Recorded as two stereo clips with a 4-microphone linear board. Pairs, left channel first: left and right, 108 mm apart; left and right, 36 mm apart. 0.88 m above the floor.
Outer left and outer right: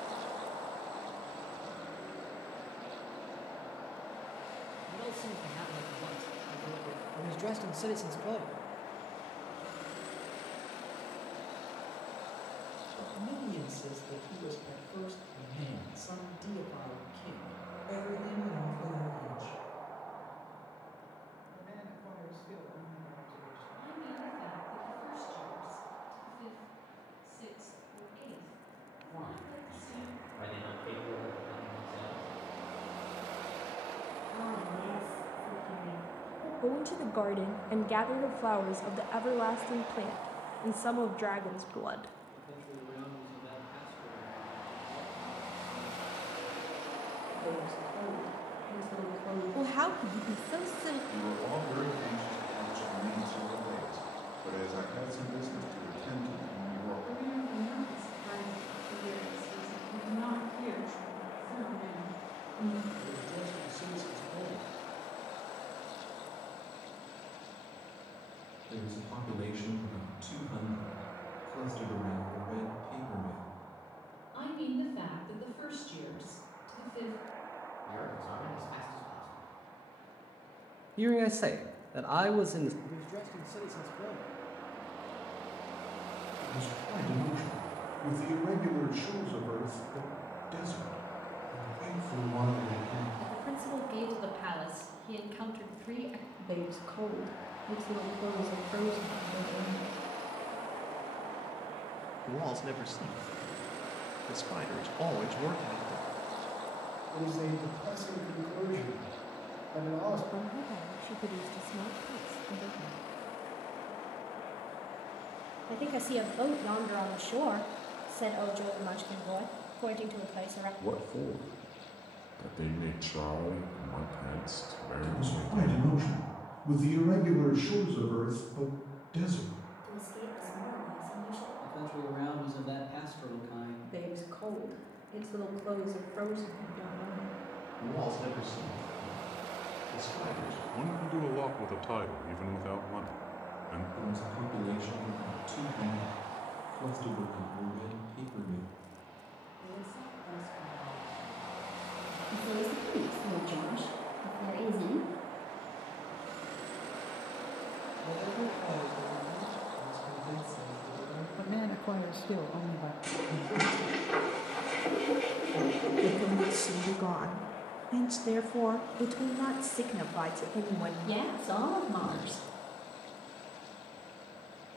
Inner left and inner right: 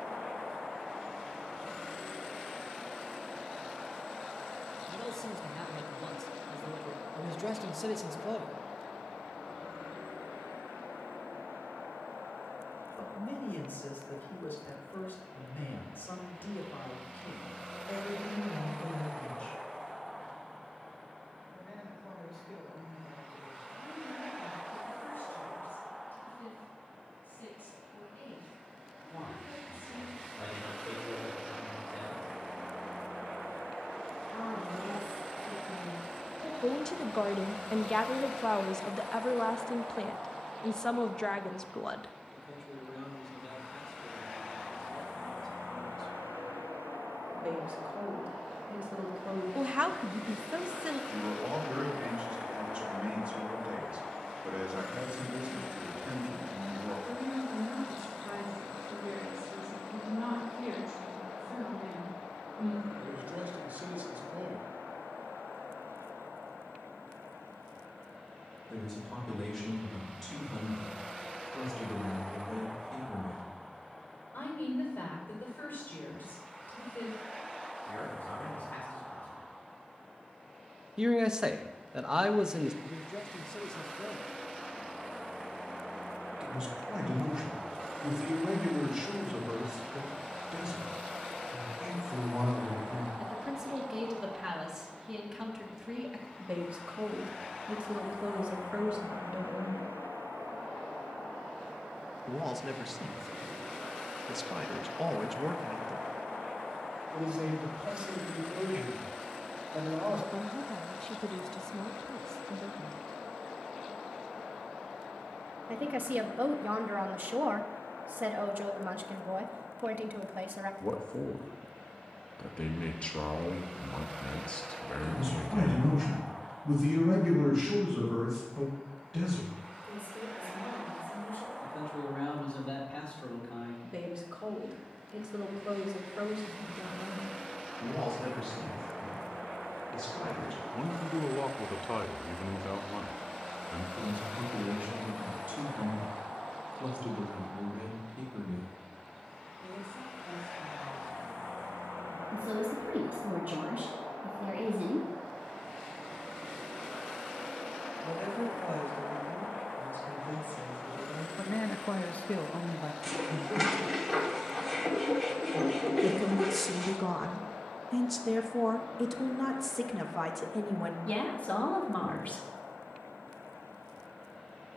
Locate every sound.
4.9 s a man speaking: 10° left (ahead or behind), 0.8 m
7.2 s a man speaking: centre (ahead or behind), 0.9 m
13.0 s a man speaking: 80° left, 1.9 m
17.9 s a woman speaking: 35° left (ahead or behind), 3.5 m
21.5 s a man speaking: 10° left (ahead or behind), 3.5 m
23.8 s a woman speaking: 75° left (ahead or behind), 5 m
29.1 s a man speaking: 30° left (ahead or behind), 2.5 m
34.3 s a woman speaking: 80° left, 4 m
36.6 s a woman speaking: 20° left (ahead or behind), 0.5 m
42.3 s a man speaking: 15° left (ahead or behind), 2 m
47.3 s a woman speaking: 45° right (ahead or behind), 1.6 m
49.5 s a woman speaking: 35° right (ahead or behind), 0.6 m
51.1 s a man speaking: 40° right (ahead or behind), 1.9 m
57.0 s a woman speaking: centre (ahead or behind), 2 m
63.0 s a man speaking: 70° right (ahead or behind), 1.6 m
68.7 s a man speaking: 10° left (ahead or behind), 4 m
74.3 s a woman speaking: 70° left (ahead or behind), 4 m
77.9 s a man speaking: 55° left (ahead or behind), 5 m
81.0 s a man speaking: 20° right (ahead or behind), 0.6 m
82.8 s a man speaking: 25° left (ahead or behind), 0.7 m
86.4 s a man speaking: 20° right (ahead or behind), 2.5 m
93.2 s a woman speaking: 15° right (ahead or behind), 1.8 m
96.4 s a woman speaking: 40° right (ahead or behind), 1.5 m
102.3 s a man speaking: 5° right (ahead or behind), 0.7 m
107.1 s a man speaking: 35° right (ahead or behind), 1.9 m
110.3 s a woman speaking: 20° left (ahead or behind), 0.5 m
115.7 s a woman speaking: 65° right (ahead or behind), 0.8 m
120.8 s a man speaking: 40° left (ahead or behind), 0.9 m
125.0 s a man speaking: centre (ahead or behind), 4 m
129.8 s a woman speaking: 65° left (ahead or behind), 3 m
131.6 s a man speaking: 40° left (ahead or behind), 2 m
133.8 s a woman speaking: 25° right (ahead or behind), 2 m
137.8 s a man speaking: 20° left (ahead or behind), 4.5 m
140.7 s a man speaking: 5° left (ahead or behind), 0.5 m
143.9 s a man speaking: 60° right (ahead or behind), 1.6 m
149.6 s a woman speaking: 30° left (ahead or behind), 2 m
152.3 s a woman speaking: 50° right (ahead or behind), 1.2 m
158.0 s a woman speaking: 80° left, 3 m
161.4 s a man speaking: 50° left (ahead or behind), 0.6 m
163.0 s dishes clattering: centre (ahead or behind), 1.3 m
166.0 s a woman speaking: 5° left (ahead or behind), 0.9 m
171.1 s a woman speaking: 45° left (ahead or behind), 1.4 m